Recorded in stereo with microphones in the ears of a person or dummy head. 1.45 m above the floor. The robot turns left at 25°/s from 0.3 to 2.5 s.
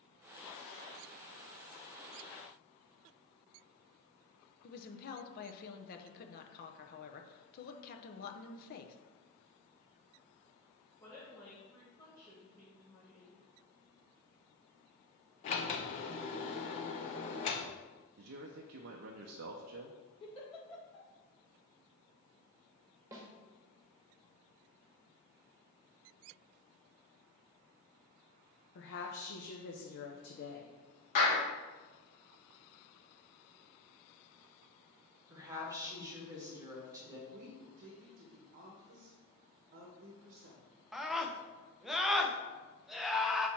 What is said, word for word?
He was impelled by a feeling that he could not conquer, however, to look Captain Lawton in the face. But at length reflection came to my aid. Did you ever think you might run yourself, Jen? Perhaps she's your visitor of today. Perhaps she's your visitor of today. We will take you to the office of the Priscilla. Ah! Ah! Ah!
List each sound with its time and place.
4.6 s a woman speaking: 50° left (ahead or behind), 0.7 m
11.0 s a woman speaking: 20° left (ahead or behind), 2.5 m
15.4 s a sliding door: 35° left (ahead or behind), 0.8 m
18.2 s a man speaking: 55° right (ahead or behind), 0.5 m
20.2 s a giggle: 25° left (ahead or behind), 1.6 m
23.1 s a snare drum: 15° right (ahead or behind), 1.2 m
28.8 s a woman speaking: 65° left (ahead or behind), 0.7 m
31.1 s a clap: 50° left (ahead or behind), 1.8 m
35.3 s a woman speaking: 20° right (ahead or behind), 1.7 m
37.3 s a woman speaking: 45° right (ahead or behind), 1.1 m
40.9 s a scream: centre (ahead or behind), 0.8 m